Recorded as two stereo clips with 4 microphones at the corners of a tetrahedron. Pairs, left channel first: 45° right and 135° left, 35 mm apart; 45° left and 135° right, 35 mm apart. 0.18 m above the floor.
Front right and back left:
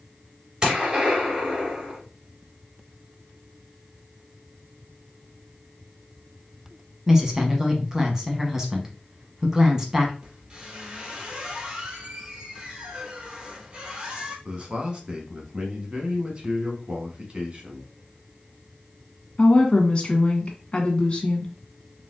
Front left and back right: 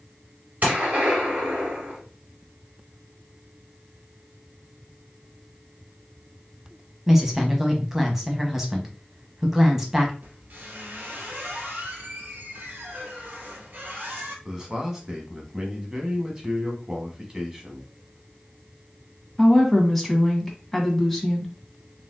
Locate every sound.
0.6 s a gunshot: 165° right, 2.5 m
7.1 s a woman speaking: 170° left, 1.0 m
10.2 s a squeak: 165° right, 1.8 m
14.4 s a man speaking: 165° left, 1.2 m
19.4 s a woman speaking: 40° right, 1.2 m